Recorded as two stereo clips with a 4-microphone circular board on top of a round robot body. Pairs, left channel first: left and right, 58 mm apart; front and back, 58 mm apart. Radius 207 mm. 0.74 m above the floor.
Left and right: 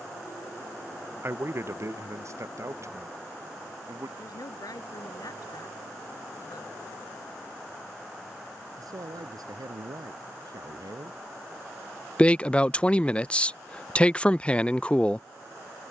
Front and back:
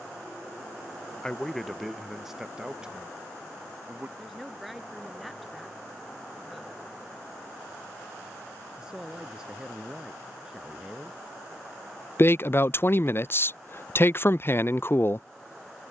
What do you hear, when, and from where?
1.2 s a man speaking: 75° right; by 4.1 s 115° right
4.2 s a woman speaking: 90° left
8.8 s a man speaking: 105° right
12.2 s a man speaking: 25° left